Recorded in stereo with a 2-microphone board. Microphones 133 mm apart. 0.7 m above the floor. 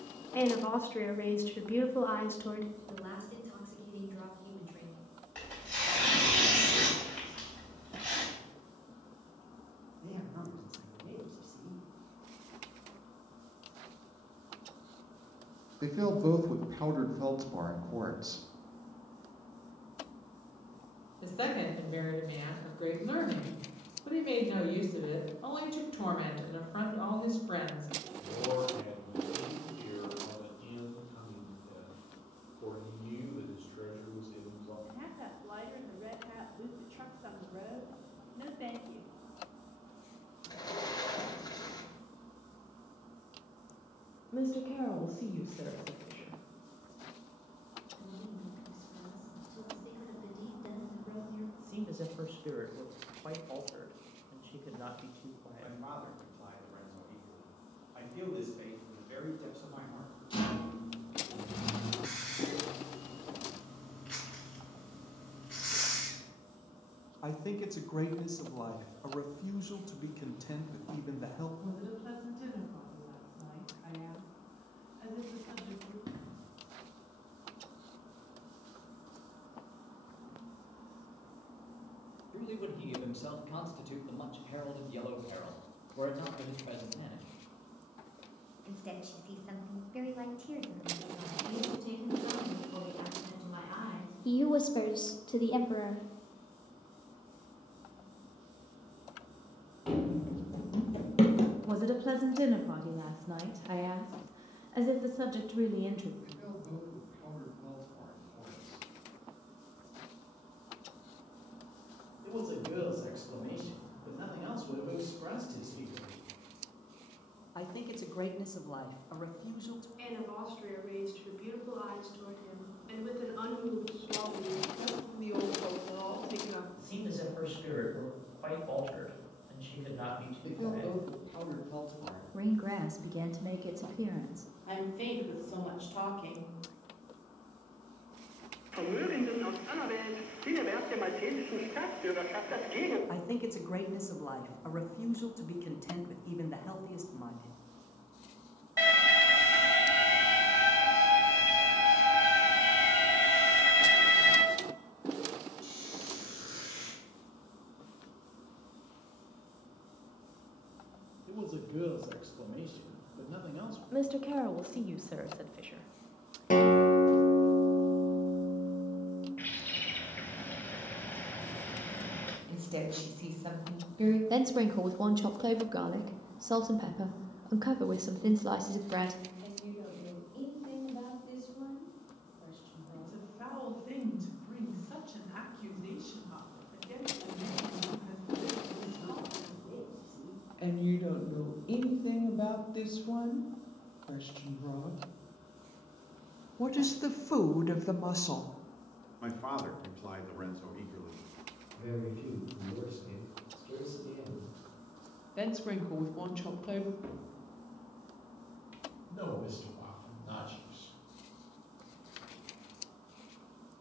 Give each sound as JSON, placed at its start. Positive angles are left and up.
{"t": 0.3, "sound": "a woman speaking", "side_deg": 15, "distance_m": 0.8}
{"t": 2.8, "sound": "a woman speaking", "side_deg": 15, "distance_m": 2.5}
{"t": 5.3, "sound": "tearing paper", "side_deg": 10, "distance_m": 3.5}
{"t": 10.0, "sound": "a man speaking", "side_deg": -35, "distance_m": 2.0}
{"t": 15.8, "sound": "a man speaking", "side_deg": -25, "distance_m": 0.7}
{"t": 21.2, "sound": "a woman speaking", "side_deg": 40, "distance_m": 1.5}
{"t": 28.2, "sound": "a man speaking", "side_deg": 45, "distance_m": 2.0}
{"t": 34.9, "sound": "a woman speaking", "side_deg": -20, "distance_m": 0.9}
{"t": 40.5, "sound": "a sliding door", "side_deg": 30, "distance_m": 0.6}
{"t": 44.3, "sound": "a woman speaking", "side_deg": 15, "distance_m": 0.9}
{"t": 48.0, "sound": "a woman speaking", "side_deg": 30, "distance_m": 3.0}
{"t": 51.6, "sound": "a man speaking", "side_deg": -15, "distance_m": 0.6}
{"t": 55.6, "sound": "a man speaking", "side_deg": -25, "distance_m": 3.0}
{"t": 60.3, "sound": "a rattle", "side_deg": 40, "distance_m": 1.7}
{"t": 62.0, "sound": "a hiss", "side_deg": 10, "distance_m": 3.0}
{"t": 67.2, "sound": "a man speaking", "side_deg": 30, "distance_m": 0.6}
{"t": 71.6, "sound": "a woman speaking", "side_deg": -5, "distance_m": 3.5}
{"t": 76.1, "sound": "an explosion", "side_deg": -30, "distance_m": 0.5}
{"t": 82.3, "sound": "a man speaking", "side_deg": 50, "distance_m": 1.2}
{"t": 88.7, "sound": "a woman speaking", "side_deg": -5, "distance_m": 1.3}
{"t": 91.4, "sound": "a woman speaking", "side_deg": -35, "distance_m": 3.0}
{"t": 94.2, "sound": "a woman speaking", "side_deg": 35, "distance_m": 0.7}
{"t": 99.9, "sound": "running footsteps", "side_deg": 0, "distance_m": 1.2}
{"t": 101.7, "sound": "a woman speaking", "side_deg": -25, "distance_m": 0.6}
{"t": 106.2, "sound": "a man speaking", "side_deg": 5, "distance_m": 3.5}
{"t": 112.2, "sound": "a man speaking", "side_deg": -30, "distance_m": 1.9}
{"t": 117.5, "sound": "a man speaking", "side_deg": 30, "distance_m": 0.8}
{"t": 120.0, "sound": "a woman speaking", "side_deg": 5, "distance_m": 2.5}
{"t": 124.8, "sound": "a woman speaking", "side_deg": 55, "distance_m": 1.1}
{"t": 126.8, "sound": "a man speaking", "side_deg": 10, "distance_m": 4.0}
{"t": 130.4, "sound": "a man speaking", "side_deg": 35, "distance_m": 1.5}
{"t": 132.3, "sound": "a woman speaking", "side_deg": -25, "distance_m": 0.6}
{"t": 134.7, "sound": "a woman speaking", "side_deg": 55, "distance_m": 1.6}
{"t": 138.7, "sound": "a man speaking", "side_deg": -10, "distance_m": 0.9}
{"t": 143.1, "sound": "a man speaking", "side_deg": 20, "distance_m": 0.7}
{"t": 148.8, "sound": "an alarm", "side_deg": 25, "distance_m": 3.0}
{"t": 155.6, "sound": "a squeak", "side_deg": -30, "distance_m": 3.0}
{"t": 161.3, "sound": "a man speaking", "side_deg": -40, "distance_m": 0.7}
{"t": 163.9, "sound": "a woman speaking", "side_deg": -10, "distance_m": 0.5}
{"t": 166.5, "sound": "a guitar", "side_deg": 70, "distance_m": 0.9}
{"t": 169.4, "sound": "a bird", "side_deg": 15, "distance_m": 0.7}
{"t": 172.5, "sound": "a woman speaking", "side_deg": -40, "distance_m": 1.2}
{"t": 174.3, "sound": "a woman speaking", "side_deg": -30, "distance_m": 0.5}
{"t": 179.4, "sound": "a woman speaking", "side_deg": 35, "distance_m": 2.5}
{"t": 182.9, "sound": "a woman speaking", "side_deg": 5, "distance_m": 1.7}
{"t": 188.7, "sound": "a man speaking", "side_deg": 10, "distance_m": 1.9}
{"t": 190.6, "sound": "a woman speaking", "side_deg": 35, "distance_m": 1.0}
{"t": 196.6, "sound": "a woman speaking", "side_deg": 25, "distance_m": 0.6}
{"t": 199.2, "sound": "a man speaking", "side_deg": 10, "distance_m": 1.2}
{"t": 201.8, "sound": "a man speaking", "side_deg": -15, "distance_m": 3.5}
{"t": 205.4, "sound": "a woman speaking", "side_deg": 5, "distance_m": 1.0}
{"t": 207.0, "sound": "a cupboard door", "side_deg": -15, "distance_m": 0.8}
{"t": 209.1, "sound": "a man speaking", "side_deg": 50, "distance_m": 3.5}